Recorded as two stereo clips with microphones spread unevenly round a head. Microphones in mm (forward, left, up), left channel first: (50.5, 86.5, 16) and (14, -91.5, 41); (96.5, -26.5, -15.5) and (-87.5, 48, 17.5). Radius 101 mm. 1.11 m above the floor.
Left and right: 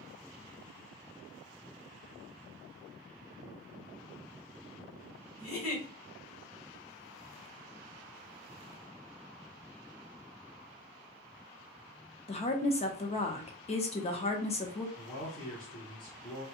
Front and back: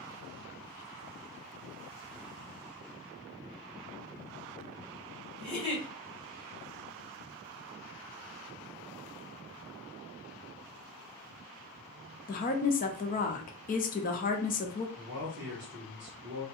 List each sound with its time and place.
5.4 s a giggle: 100° left, 2 m
12.3 s a woman speaking: 25° left, 0.8 m
15.0 s a man speaking: 120° left, 1.1 m